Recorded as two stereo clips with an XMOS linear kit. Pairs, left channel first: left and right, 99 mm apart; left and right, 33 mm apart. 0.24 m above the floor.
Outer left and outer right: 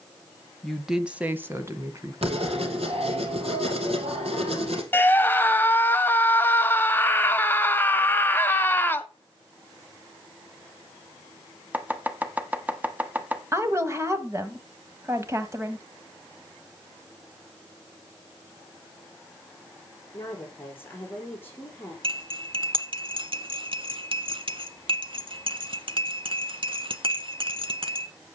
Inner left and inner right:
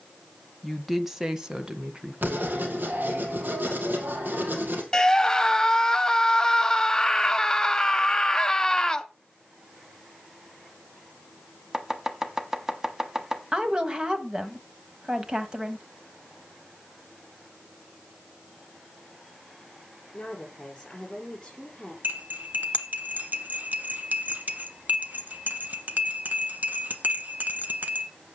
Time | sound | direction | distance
0.6 | a woman speaking | 5° left (ahead or behind) | 1.2 m
2.2 | writing | 80° right | 2.5 m
4.9 | a scream | 20° left (ahead or behind) | 1.0 m
11.7 | chopping | 15° right (ahead or behind) | 1.1 m
13.5 | a woman speaking | 30° right (ahead or behind) | 1.5 m
20.1 | a woman speaking | 20° left (ahead or behind) | 4.5 m
22.0 | cutlery clinking | 60° right (ahead or behind) | 1.3 m